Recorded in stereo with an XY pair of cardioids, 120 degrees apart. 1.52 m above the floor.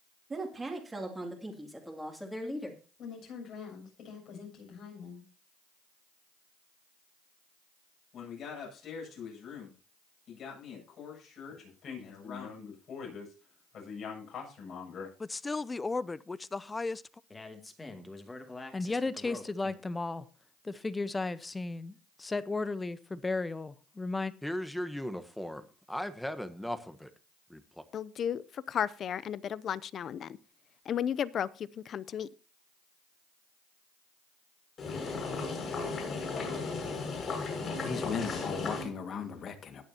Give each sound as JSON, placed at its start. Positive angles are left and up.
{"t": 0.3, "sound": "a woman speaking", "azimuth_deg": -30, "distance_m": 2.5}
{"t": 3.0, "sound": "a woman speaking", "azimuth_deg": 60, "distance_m": 7.5}
{"t": 8.1, "sound": "a man speaking", "azimuth_deg": 50, "distance_m": 9.0}
{"t": 11.5, "sound": "a man speaking", "azimuth_deg": 55, "distance_m": 7.5}
{"t": 15.2, "sound": "a woman speaking", "azimuth_deg": 15, "distance_m": 0.5}
{"t": 17.3, "sound": "a man speaking", "azimuth_deg": 15, "distance_m": 2.5}
{"t": 18.7, "sound": "a woman speaking", "azimuth_deg": 15, "distance_m": 0.9}
{"t": 24.4, "sound": "a man speaking", "azimuth_deg": 0, "distance_m": 1.2}
{"t": 27.9, "sound": "a woman speaking", "azimuth_deg": 45, "distance_m": 0.6}
{"t": 34.8, "sound": "boiling", "azimuth_deg": 40, "distance_m": 7.0}
{"t": 37.8, "sound": "a man speaking", "azimuth_deg": 45, "distance_m": 1.9}